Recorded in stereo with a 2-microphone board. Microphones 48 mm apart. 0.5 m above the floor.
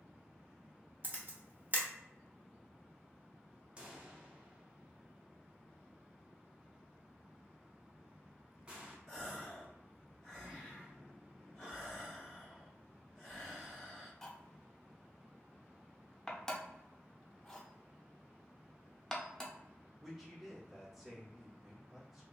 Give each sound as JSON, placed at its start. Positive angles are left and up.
{"t": 1.0, "sound": "a camera shutter", "side_deg": -35, "distance_m": 0.8}
{"t": 3.8, "sound": "a pop", "side_deg": -25, "distance_m": 1.0}
{"t": 9.1, "sound": "a gasp", "side_deg": 10, "distance_m": 1.6}
{"t": 14.2, "sound": "cutlery clinking", "side_deg": 10, "distance_m": 0.6}
{"t": 20.0, "sound": "a man speaking", "side_deg": 0, "distance_m": 0.9}